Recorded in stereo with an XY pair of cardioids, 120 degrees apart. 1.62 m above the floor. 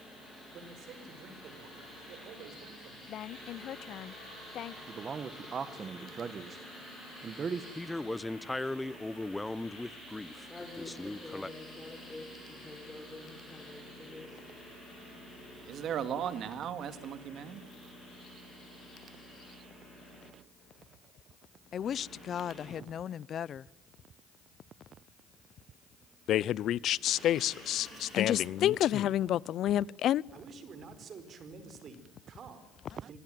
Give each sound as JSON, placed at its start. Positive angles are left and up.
{"t": 0.5, "sound": "a man speaking", "azimuth_deg": -65, "distance_m": 7.0}
{"t": 3.1, "sound": "a woman speaking", "azimuth_deg": 55, "distance_m": 1.3}
{"t": 4.9, "sound": "a man speaking", "azimuth_deg": -35, "distance_m": 1.6}
{"t": 7.8, "sound": "a man speaking", "azimuth_deg": 10, "distance_m": 0.7}
{"t": 10.5, "sound": "a woman speaking", "azimuth_deg": 10, "distance_m": 5.5}
{"t": 15.7, "sound": "a man speaking", "azimuth_deg": -60, "distance_m": 2.5}
{"t": 21.7, "sound": "a woman speaking", "azimuth_deg": 45, "distance_m": 0.6}
{"t": 26.3, "sound": "a man speaking", "azimuth_deg": 60, "distance_m": 0.7}
{"t": 28.1, "sound": "a woman speaking", "azimuth_deg": 60, "distance_m": 0.6}
{"t": 30.3, "sound": "a man speaking", "azimuth_deg": -45, "distance_m": 4.5}